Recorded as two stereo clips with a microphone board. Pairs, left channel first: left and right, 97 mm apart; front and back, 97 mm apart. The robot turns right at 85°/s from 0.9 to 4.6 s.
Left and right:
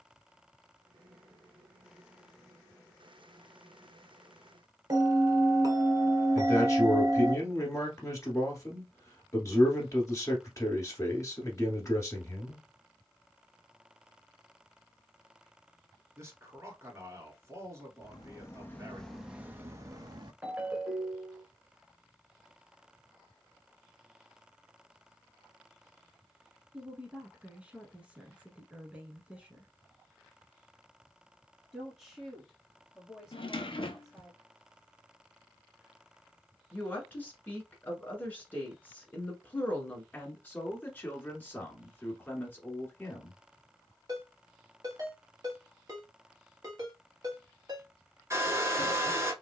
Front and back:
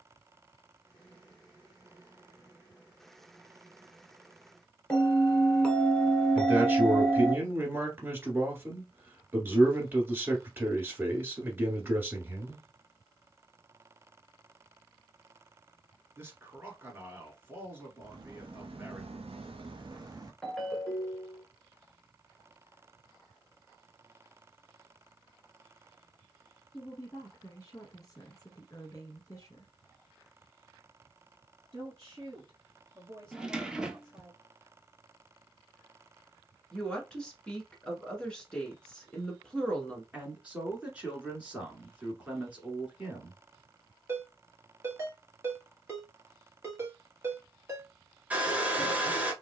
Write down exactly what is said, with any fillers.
"That's your opinion?" remarked Mister Boffin, observant of the secretary's face, and again addressing him. "This crocodile falls upon me at the very..." "He will be back very shortly, sir," said the urbane Fisher. "Don't shoot," a voice called from outside. "You ought to speak of other states in the plural num..." And so the children sung through Clement's old hymn.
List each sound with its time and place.
4.9 s a bell: 75° right, 0.8 m
6.3 s a man speaking: 125° left, 1.6 m
16.2 s a man speaking: 130° right, 1.5 m
18.0 s footsteps: 135° left, 1.0 m; by 20.3 s 130° right, 1.0 m
20.4 s a ringtone: 75° right, 1.1 m
26.7 s a woman speaking: 25° right, 1.1 m
31.7 s a woman speaking: 170° right, 1.3 m
33.3 s a drawer: 100° left, 0.5 m
36.7 s a woman speaking: 65° left, 1.1 m
40.1 s a man speaking: 125° left, 1.6 m
44.1 s a ringtone: 125° right, 1.4 m
48.3 s a hair dryer: 120° right, 1.0 m